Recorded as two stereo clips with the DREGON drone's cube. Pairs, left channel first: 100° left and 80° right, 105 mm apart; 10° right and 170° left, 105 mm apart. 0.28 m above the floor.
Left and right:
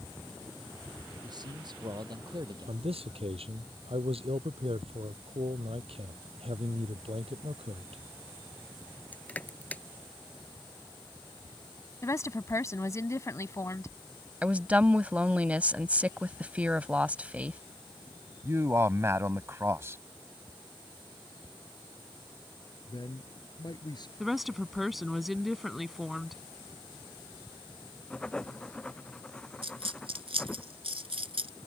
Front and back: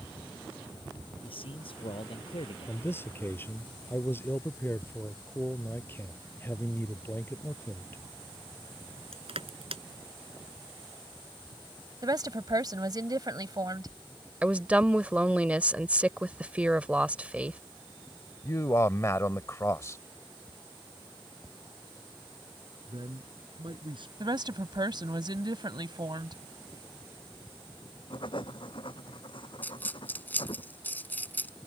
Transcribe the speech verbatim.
The scene sprawled unclouded. On this occasion, I was ill-prepared for a cool night camp, having neither blanket nor coat. The rest of her person was indifferently formed. I was dumb with loneliness and sick with the fear of lost faith. You are mad on the cross. Then might we... The rest of her person was indifferently formed.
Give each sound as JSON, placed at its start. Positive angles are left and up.
{"t": 1.2, "sound": "a man speaking", "azimuth_deg": -35}
{"t": 2.7, "sound": "a man speaking", "azimuth_deg": -80}
{"t": 9.1, "sound": "crushing", "azimuth_deg": 175}
{"t": 12.0, "sound": "a woman speaking", "azimuth_deg": 145}
{"t": 14.4, "sound": "a woman speaking", "azimuth_deg": -135}
{"t": 18.4, "sound": "a man speaking", "azimuth_deg": -45}
{"t": 22.9, "sound": "a man speaking", "azimuth_deg": 140}
{"t": 24.2, "sound": "a woman speaking", "azimuth_deg": -170}
{"t": 28.1, "sound": "writing", "azimuth_deg": 20}
{"t": 29.6, "sound": "a dropped coin", "azimuth_deg": -85}